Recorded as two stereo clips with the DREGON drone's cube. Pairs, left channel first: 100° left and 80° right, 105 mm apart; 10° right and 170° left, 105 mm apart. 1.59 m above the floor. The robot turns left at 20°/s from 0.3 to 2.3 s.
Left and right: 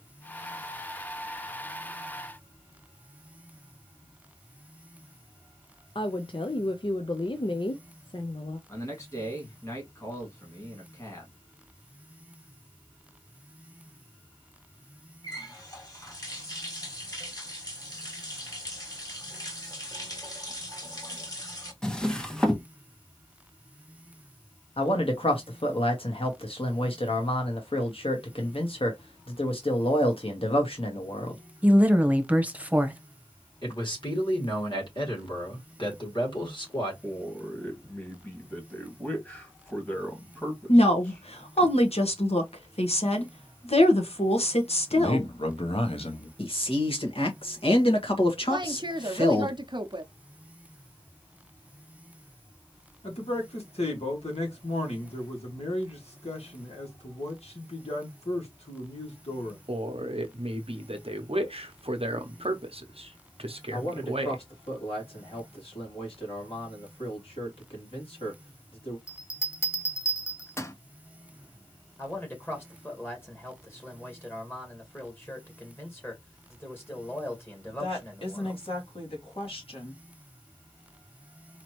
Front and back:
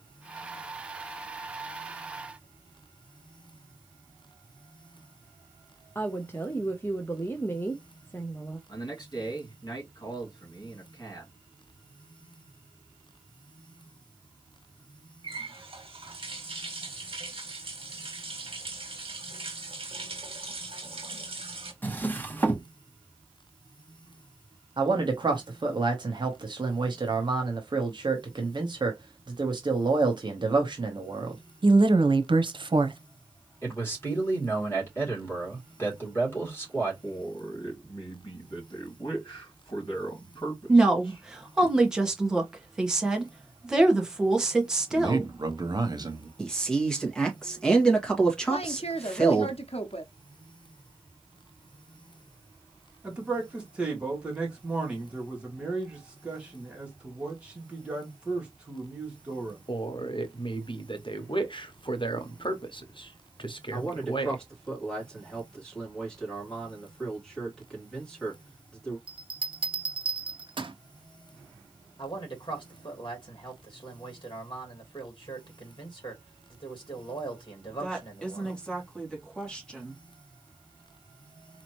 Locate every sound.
6.0 s a woman speaking: 55° left, 0.5 m
8.7 s a man speaking: 40° left, 2.5 m
15.2 s a running tap: 150° left, 1.5 m
21.8 s a drawer: 30° left, 0.8 m
24.8 s a man speaking: 125° left, 0.9 m
31.6 s a woman speaking: 155° right, 0.8 m
33.6 s a man speaking: 55° left, 3 m
37.0 s a man speaking: 30° left, 1.8 m
40.7 s a woman speaking: 85° left, 1.1 m
44.9 s a man speaking: 120° left, 0.9 m
46.4 s a man speaking: 70° left, 1.6 m
48.5 s a woman speaking: 35° right, 0.7 m
53.0 s a man speaking: 90° left, 1.9 m
59.7 s a man speaking: 50° right, 0.8 m
63.7 s a man speaking: 70° left, 2.5 m
69.1 s a bell: 160° left, 0.6 m
72.0 s a man speaking: 30° left, 1.5 m
77.7 s a woman speaking: 70° left, 2.5 m